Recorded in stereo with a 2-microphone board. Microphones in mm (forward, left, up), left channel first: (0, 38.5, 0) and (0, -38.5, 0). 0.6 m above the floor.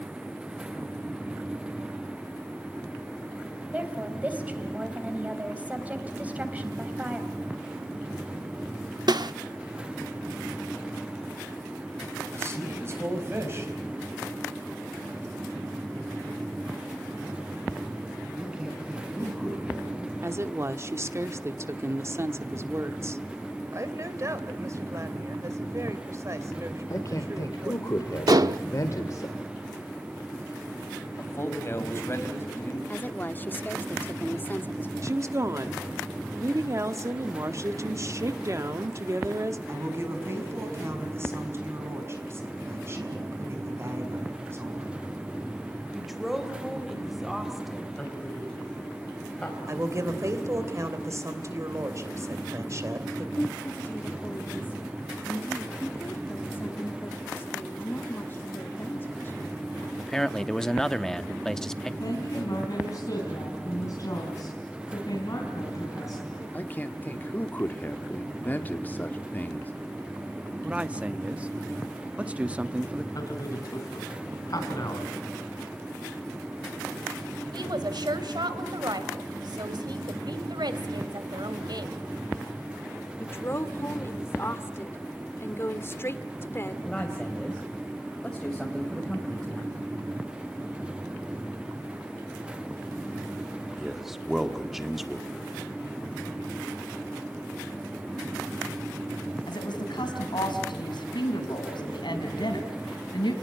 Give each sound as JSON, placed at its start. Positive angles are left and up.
{"t": 3.7, "sound": "a woman speaking", "side_deg": -20, "distance_m": 3.5}
{"t": 9.1, "sound": "a snare drum", "side_deg": -65, "distance_m": 0.6}
{"t": 12.3, "sound": "a man speaking", "side_deg": -35, "distance_m": 4.5}
{"t": 18.4, "sound": "a man speaking", "side_deg": -10, "distance_m": 5.0}
{"t": 20.2, "sound": "a woman speaking", "side_deg": -35, "distance_m": 1.1}
{"t": 23.7, "sound": "a woman speaking", "side_deg": -40, "distance_m": 2.0}
{"t": 26.9, "sound": "a man speaking", "side_deg": 45, "distance_m": 1.9}
{"t": 28.3, "sound": "dishes clattering", "side_deg": -55, "distance_m": 0.9}
{"t": 31.2, "sound": "a man speaking", "side_deg": 35, "distance_m": 4.0}
{"t": 32.9, "sound": "a woman speaking", "side_deg": 25, "distance_m": 1.2}
{"t": 35.0, "sound": "a woman speaking", "side_deg": -40, "distance_m": 1.2}
{"t": 39.7, "sound": "a woman speaking", "side_deg": -35, "distance_m": 5.0}
{"t": 45.9, "sound": "a woman speaking", "side_deg": -5, "distance_m": 3.5}
{"t": 48.0, "sound": "a man speaking", "side_deg": 15, "distance_m": 4.0}
{"t": 49.7, "sound": "a woman speaking", "side_deg": -40, "distance_m": 3.0}
{"t": 53.4, "sound": "a woman speaking", "side_deg": 30, "distance_m": 1.2}
{"t": 60.0, "sound": "a man speaking", "side_deg": 5, "distance_m": 0.7}
{"t": 62.0, "sound": "a woman speaking", "side_deg": 45, "distance_m": 4.5}
{"t": 66.5, "sound": "a man speaking", "side_deg": 25, "distance_m": 1.1}
{"t": 70.6, "sound": "a man speaking", "side_deg": -15, "distance_m": 0.7}
{"t": 73.2, "sound": "a man speaking", "side_deg": 50, "distance_m": 5.0}
{"t": 77.5, "sound": "a woman speaking", "side_deg": -65, "distance_m": 2.5}
{"t": 83.2, "sound": "a woman speaking", "side_deg": 30, "distance_m": 1.6}
{"t": 86.8, "sound": "a man speaking", "side_deg": 5, "distance_m": 3.0}
{"t": 93.8, "sound": "a man speaking", "side_deg": -5, "distance_m": 1.6}
{"t": 99.5, "sound": "a woman speaking", "side_deg": 75, "distance_m": 5.0}